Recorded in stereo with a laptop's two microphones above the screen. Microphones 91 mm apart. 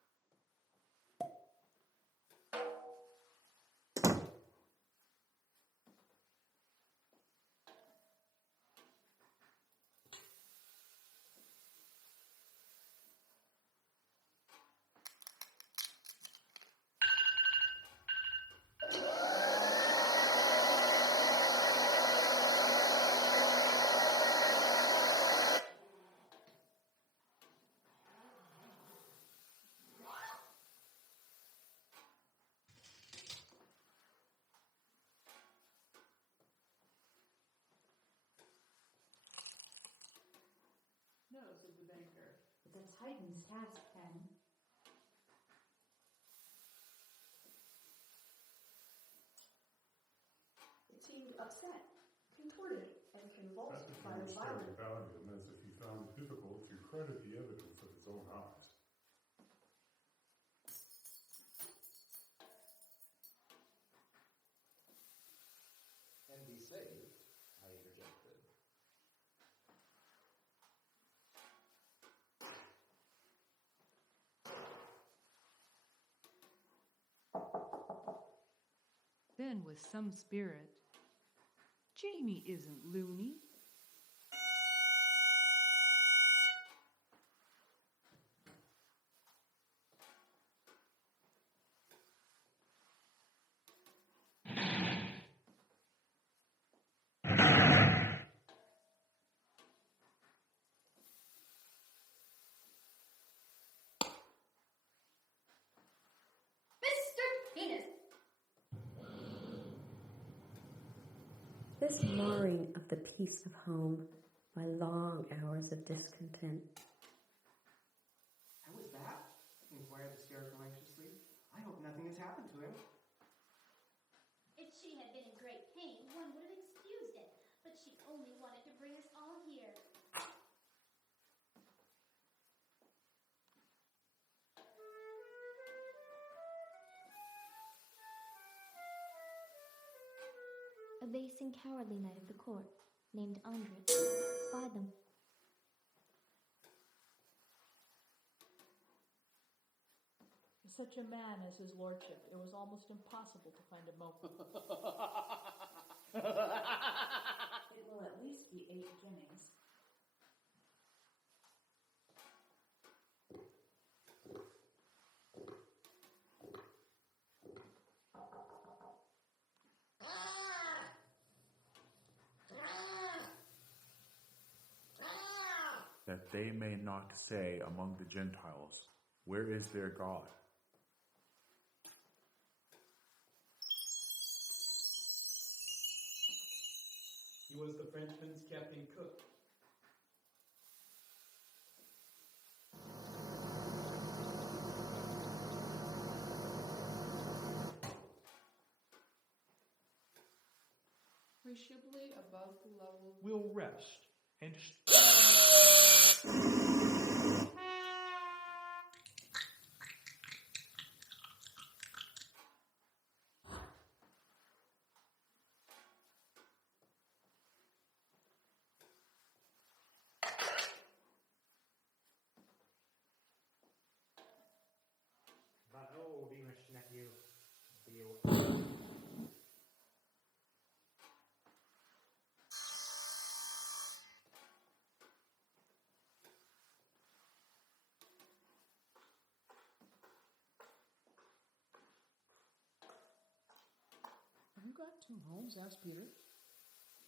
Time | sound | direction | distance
1.2 | a pop | 5° right (ahead or behind) | 1.6 m
2.5 | a snare drum | 20° right (ahead or behind) | 2.0 m
4.0 | a door slam | 35° right (ahead or behind) | 0.5 m
10.1 | dripping | 80° left | 1.3 m
15.1 | a crack | 45° right (ahead or behind) | 0.7 m
17.0 | an alarm | 15° left (ahead or behind) | 6.5 m
18.8 | a hair dryer | 45° left (ahead or behind) | 0.6 m
25.7 | a zipper | 10° left (ahead or behind) | 5.5 m
32.7 | scissors | 5° left (ahead or behind) | 4.5 m
39.1 | a pop | 25° left (ahead or behind) | 0.6 m
41.3 | a woman speaking | 40° left (ahead or behind) | 2.5 m
42.6 | a woman speaking | 40° left (ahead or behind) | 3 m
49.4 | cutlery clinking | 35° left (ahead or behind) | 3 m
50.9 | a woman speaking | 45° left (ahead or behind) | 3.5 m
53.7 | a man speaking | 30° left (ahead or behind) | 5 m
60.7 | keys jangling | 5° right (ahead or behind) | 4 m
66.3 | a man speaking | 45° left (ahead or behind) | 3.5 m
72.4 | a gunshot | 40° left (ahead or behind) | 4.5 m
77.3 | knocking | 40° left (ahead or behind) | 0.8 m
79.4 | a woman speaking | 5° left (ahead or behind) | 0.7 m
84.3 | a violin | 35° right (ahead or behind) | 0.6 m
88.1 | a drawer | centre (ahead or behind) | 5.5 m
94.5 | a door slam | 15° left (ahead or behind) | 0.7 m
97.2 | a door slam | 30° left (ahead or behind) | 0.5 m
104.0 | a clap | 75° left (ahead or behind) | 0.7 m
106.8 | a shout | 5° right (ahead or behind) | 2.5 m
108.7 | breathing | 10° right (ahead or behind) | 5 m
111.8 | a woman speaking | 25° right (ahead or behind) | 1.2 m
116.8 | crumpling | 5° right (ahead or behind) | 3 m
118.6 | a man speaking | 10° left (ahead or behind) | 6 m
124.6 | a woman speaking | 5° left (ahead or behind) | 6 m
130.1 | a rattle | 20° left (ahead or behind) | 2.5 m
134.8 | a flute | 10° right (ahead or behind) | 4 m
141.0 | a woman speaking | 10° right (ahead or behind) | 1.0 m
143.9 | a chime | centre (ahead or behind) | 0.6 m
150.6 | a woman speaking | 70° left (ahead or behind) | 1.3 m
154.2 | laughter | 10° left (ahead or behind) | 1.9 m
157.7 | a woman speaking | 75° left (ahead or behind) | 3 m
163.3 | tapping | 60° left (ahead or behind) | 2.5 m
168.1 | knocking | 20° right (ahead or behind) | 4 m
170.0 | a cat meowing | 60° left (ahead or behind) | 1.3 m
176.1 | a man speaking | 25° right (ahead or behind) | 0.8 m
181.8 | a dropped coin | 15° right (ahead or behind) | 5.5 m
183.6 | a chime | 30° left (ahead or behind) | 1.3 m
187.5 | a man speaking | 20° right (ahead or behind) | 3.5 m
192.7 | a rattle | 45° right (ahead or behind) | 0.9 m
197.8 | a thud | 15° left (ahead or behind) | 6.5 m
201.4 | a woman speaking | 10° left (ahead or behind) | 1.9 m
203.2 | a man speaking | 10° right (ahead or behind) | 1.2 m
204.9 | a drill | 80° right | 0.6 m
206.2 | boiling | 35° right (ahead or behind) | 0.6 m
207.6 | a trumpet | centre (ahead or behind) | 2.5 m
208.9 | chewing | 5° left (ahead or behind) | 1.4 m
213.4 | a whoosh | 75° left (ahead or behind) | 3 m
220.2 | a camera shutter | 15° right (ahead or behind) | 2 m
225.7 | a man speaking | 15° right (ahead or behind) | 3.5 m
228.2 | an explosion | 70° left (ahead or behind) | 0.8 m
232.5 | sawing | 45° left (ahead or behind) | 0.7 m
238.9 | footsteps | 5° right (ahead or behind) | 5 m
244.6 | a man speaking | 60° right (ahead or behind) | 0.8 m